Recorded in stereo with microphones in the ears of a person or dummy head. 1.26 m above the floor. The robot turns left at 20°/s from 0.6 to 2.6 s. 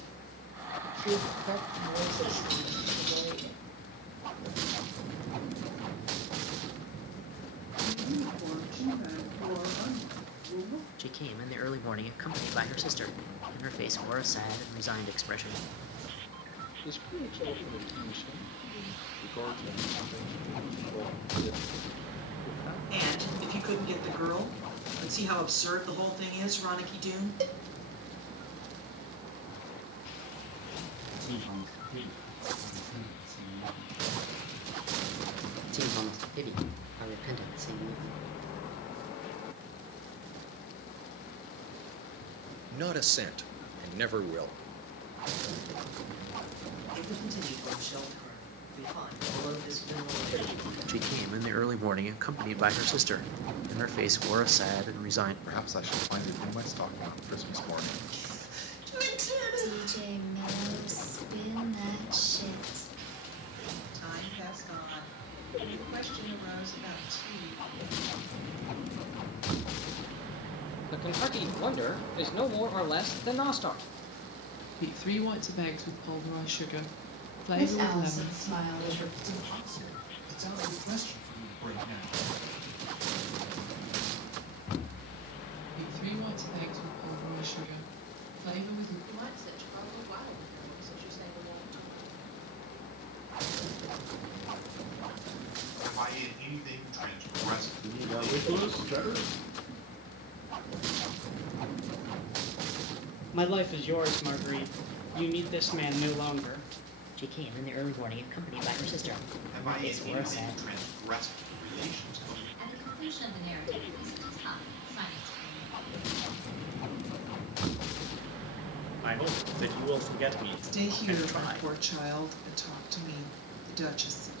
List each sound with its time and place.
0.8 s a woman speaking: 35° right, 1.5 m; by 3.5 s 70° right, 1.5 m
2.5 s a dropped coin: 40° right (ahead or behind), 3 m
7.8 s a woman speaking: 80° right, 2.5 m
11.0 s a man speaking: 70° left (ahead or behind), 0.5 m
16.8 s a man speaking: 25° left (ahead or behind), 0.6 m
22.9 s a man speaking: 85° right, 3.5 m
27.4 s a cowbell: 50° right (ahead or behind), 0.7 m
31.2 s a man speaking: 75° right (ahead or behind), 6.5 m
35.7 s a man speaking: 50° right (ahead or behind), 1.3 m
42.7 s a man speaking: 50° right (ahead or behind), 0.5 m
46.9 s a man speaking: 85° right, 6 m
50.9 s a man speaking: 60° right (ahead or behind), 0.5 m
55.5 s a man speaking: 60° left (ahead or behind), 0.9 m
58.1 s a sneeze: 65° right (ahead or behind), 2 m
59.6 s a woman speaking: 75° right (ahead or behind), 4.5 m
63.9 s a woman speaking: 85° right, 4.5 m
70.9 s a man speaking: 25° left (ahead or behind), 0.8 m
74.8 s a woman speaking: 65° left (ahead or behind), 0.8 m
77.5 s a woman speaking: 90° right, 3.5 m
79.2 s a man speaking: 75° right (ahead or behind), 6 m
85.8 s a woman speaking: 75° right (ahead or behind), 5.5 m
89.1 s a woman speaking: 75° right (ahead or behind), 3 m
95.8 s a man speaking: 80° right, 7 m
97.8 s a man speaking: 35° right (ahead or behind), 1.3 m
103.3 s a man speaking: 35° left (ahead or behind), 1.1 m
107.2 s a man speaking: 40° left (ahead or behind), 0.8 m
109.5 s a man speaking: 80° right, 2.5 m
112.6 s a woman speaking: 70° right (ahead or behind), 4.5 m
119.0 s a man speaking: 60° right (ahead or behind), 1.1 m
120.6 s a woman speaking: 75° right (ahead or behind), 2.5 m